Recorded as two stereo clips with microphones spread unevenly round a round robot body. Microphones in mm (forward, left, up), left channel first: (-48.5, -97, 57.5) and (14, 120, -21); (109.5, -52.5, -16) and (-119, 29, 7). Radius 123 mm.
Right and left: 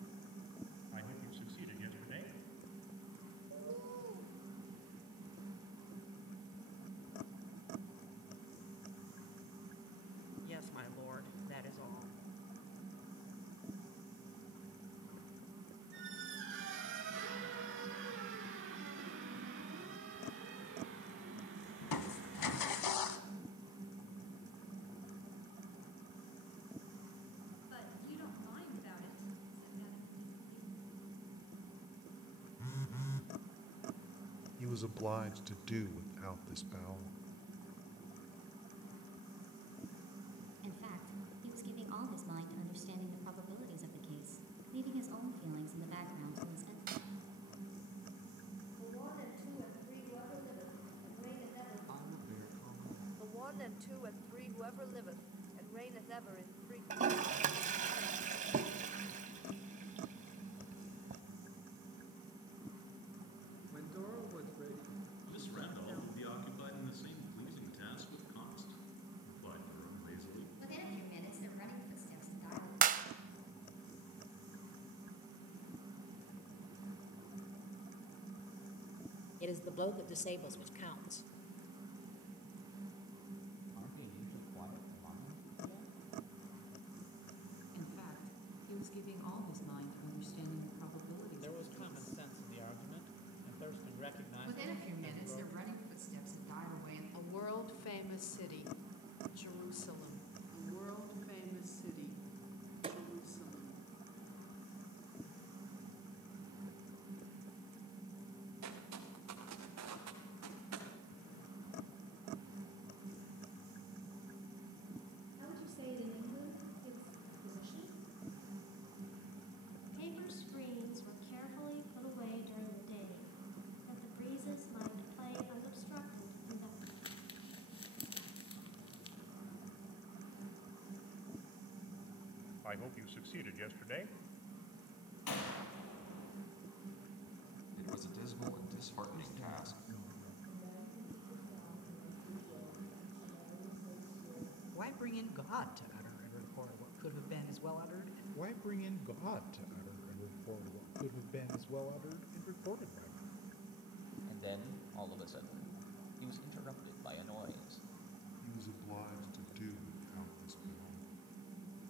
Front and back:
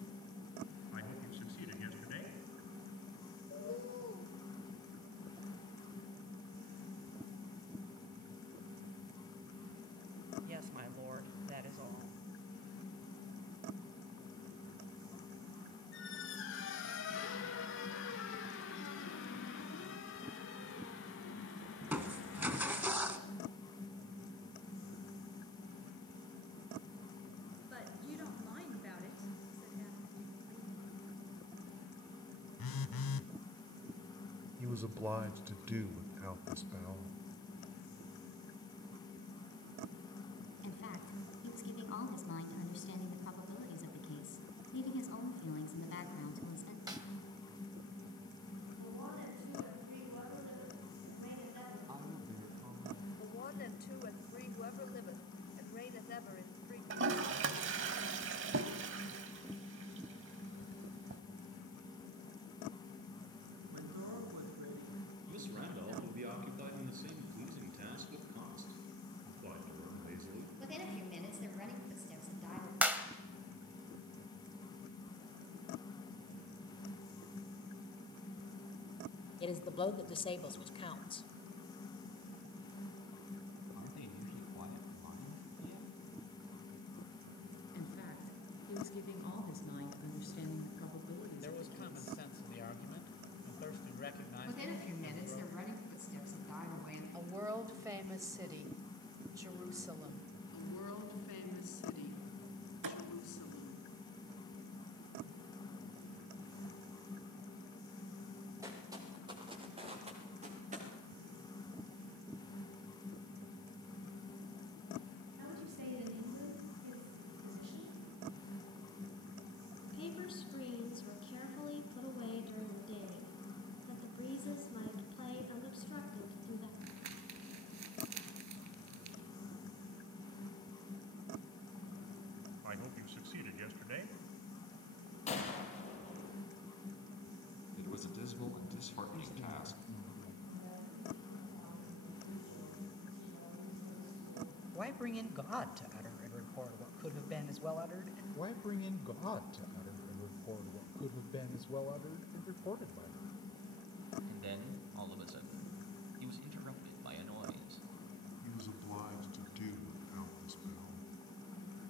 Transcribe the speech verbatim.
I hope you succeeded yesterday. Yes, my lord, that is all. He was obliged to do without this power. In fact, he was giving all his mind to understanding the probabilities of the case, leaving his own feelings in the background to listen. The one and two and three, whoever liveth, and reigneth ever in three. Miss Randolph will be occupied in the same pleasing task with Const, replied Jerome lazily. Within a few minutes, they're running from the stairs and down. It is the blow that disables which counts. Aren't they usually quiet and lying? In fact, he was giving all his mind to understanding the probabilities. There was common sense in the argument. Thurston recognized. Within a few minutes, their running footsteps had died away. A world-famous city, Jerusalem. A world-famous city, Jerusalem. How would you say it in England? His possession? Paper screens were carefully put away during the day. Breezes might play unobstructed through them. I hope you succeeded yesterday. It was a dismal and disheartening task. Why bring in God to utter and report what could have been as well uttered? Why bring in God to utter and report what could have been as well uttered and reported by him? And then, all of a sudden, he was interrupted by a noise. He was obliged to do without this power.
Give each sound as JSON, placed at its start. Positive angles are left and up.
{"t": 0.9, "sound": "a man speaking", "azimuth_deg": 10, "distance_m": 4.0}
{"t": 3.5, "sound": "a bird", "azimuth_deg": 40, "distance_m": 3.5}
{"t": 10.4, "sound": "a woman speaking", "azimuth_deg": -150, "distance_m": 1.3}
{"t": 15.9, "sound": "a squeak", "azimuth_deg": 25, "distance_m": 1.9}
{"t": 21.8, "sound": "crushing", "azimuth_deg": -115, "distance_m": 1.8}
{"t": 27.7, "sound": "a woman speaking", "azimuth_deg": -110, "distance_m": 4.5}
{"t": 32.6, "sound": "a phone buzzing", "azimuth_deg": -25, "distance_m": 0.7}
{"t": 34.6, "sound": "a man speaking", "azimuth_deg": 80, "distance_m": 0.8}
{"t": 40.6, "sound": "a woman speaking", "azimuth_deg": 20, "distance_m": 3.5}
{"t": 46.9, "sound": "a snare drum", "azimuth_deg": 85, "distance_m": 1.7}
{"t": 48.8, "sound": "a woman speaking", "azimuth_deg": 175, "distance_m": 10.0}
{"t": 51.9, "sound": "a man speaking", "azimuth_deg": 85, "distance_m": 2.0}
{"t": 53.2, "sound": "a woman speaking", "azimuth_deg": 5, "distance_m": 1.3}
{"t": 56.9, "sound": "a toilet flushing", "azimuth_deg": 115, "distance_m": 1.4}
{"t": 63.7, "sound": "a man speaking", "azimuth_deg": 160, "distance_m": 4.0}
{"t": 65.3, "sound": "a man speaking", "azimuth_deg": -140, "distance_m": 5.0}
{"t": 70.6, "sound": "a woman speaking", "azimuth_deg": -110, "distance_m": 9.0}
{"t": 72.8, "sound": "a clap", "azimuth_deg": 75, "distance_m": 1.4}
{"t": 79.4, "sound": "a woman speaking", "azimuth_deg": -40, "distance_m": 1.4}
{"t": 83.8, "sound": "a man speaking", "azimuth_deg": -20, "distance_m": 2.0}
{"t": 87.7, "sound": "a woman speaking", "azimuth_deg": -70, "distance_m": 5.0}
{"t": 91.4, "sound": "a man speaking", "azimuth_deg": -30, "distance_m": 1.7}
{"t": 94.5, "sound": "a woman speaking", "azimuth_deg": 75, "distance_m": 3.5}
{"t": 97.1, "sound": "a woman speaking", "azimuth_deg": -120, "distance_m": 2.0}
{"t": 100.5, "sound": "a woman speaking", "azimuth_deg": -25, "distance_m": 4.5}
{"t": 102.8, "sound": "a thud", "azimuth_deg": 140, "distance_m": 1.7}
{"t": 108.6, "sound": "footsteps", "azimuth_deg": 80, "distance_m": 6.5}
{"t": 115.4, "sound": "a woman speaking", "azimuth_deg": 145, "distance_m": 7.5}
{"t": 119.8, "sound": "a woman speaking", "azimuth_deg": -90, "distance_m": 3.5}
{"t": 126.8, "sound": "crumpling", "azimuth_deg": -175, "distance_m": 1.7}
{"t": 132.6, "sound": "a man speaking", "azimuth_deg": 155, "distance_m": 1.3}
{"t": 135.3, "sound": "a gunshot", "azimuth_deg": -85, "distance_m": 5.5}
{"t": 137.8, "sound": "a man speaking", "azimuth_deg": -85, "distance_m": 3.5}
{"t": 139.1, "sound": "a woman speaking", "azimuth_deg": -75, "distance_m": 2.0}
{"t": 140.5, "sound": "a woman speaking", "azimuth_deg": 155, "distance_m": 7.0}
{"t": 144.7, "sound": "a man speaking", "azimuth_deg": -105, "distance_m": 1.6}
{"t": 148.3, "sound": "a man speaking", "azimuth_deg": -45, "distance_m": 0.8}
{"t": 154.3, "sound": "a man speaking", "azimuth_deg": 170, "distance_m": 1.9}
{"t": 158.4, "sound": "a man speaking", "azimuth_deg": -45, "distance_m": 3.0}